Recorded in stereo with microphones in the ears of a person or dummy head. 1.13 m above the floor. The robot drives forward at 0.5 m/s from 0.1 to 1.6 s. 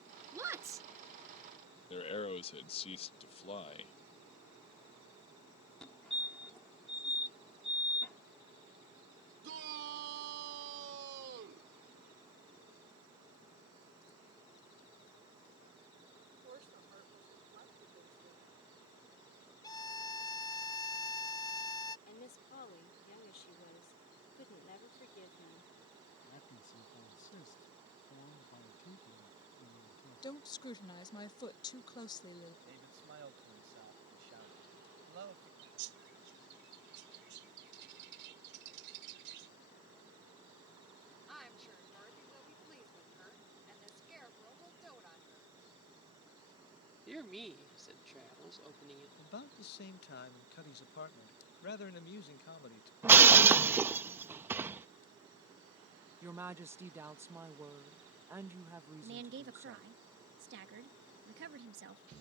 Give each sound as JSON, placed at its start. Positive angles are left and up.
{"t": 0.3, "sound": "a woman speaking", "side_deg": -10}
{"t": 1.9, "sound": "a man speaking", "side_deg": 30}
{"t": 5.8, "sound": "a fire alarm", "side_deg": 5}
{"t": 9.4, "sound": "a shout", "side_deg": -70}
{"t": 16.2, "sound": "a woman speaking", "side_deg": -45}
{"t": 19.6, "sound": "a violin", "side_deg": 20}
{"t": 22.1, "sound": "a woman speaking", "side_deg": 50}
{"t": 26.2, "sound": "a man speaking", "side_deg": 45}
{"t": 30.2, "sound": "a woman speaking", "side_deg": 20}
{"t": 32.6, "sound": "a man speaking", "side_deg": -75}
{"t": 35.6, "sound": "a bird", "side_deg": -70}
{"t": 41.3, "sound": "a woman speaking", "side_deg": -5}
{"t": 47.1, "sound": "a woman speaking", "side_deg": -5}
{"t": 49.2, "sound": "a man speaking", "side_deg": 55}
{"t": 53.0, "sound": "breaking glass", "side_deg": -15}
{"t": 56.2, "sound": "a woman speaking", "side_deg": -10}
{"t": 59.0, "sound": "a woman speaking", "side_deg": -65}